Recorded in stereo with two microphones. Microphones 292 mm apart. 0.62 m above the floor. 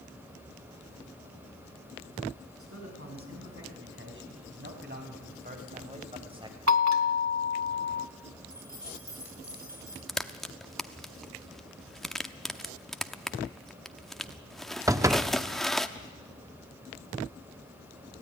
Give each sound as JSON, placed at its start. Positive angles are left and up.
{"t": 2.6, "sound": "a man speaking", "side_deg": -50, "distance_m": 6.5}
{"t": 6.7, "sound": "a bell", "side_deg": -70, "distance_m": 1.2}
{"t": 8.5, "sound": "keys jangling", "side_deg": 70, "distance_m": 5.0}
{"t": 10.1, "sound": "a crack", "side_deg": 0, "distance_m": 0.7}
{"t": 14.9, "sound": "a door slam", "side_deg": -10, "distance_m": 0.8}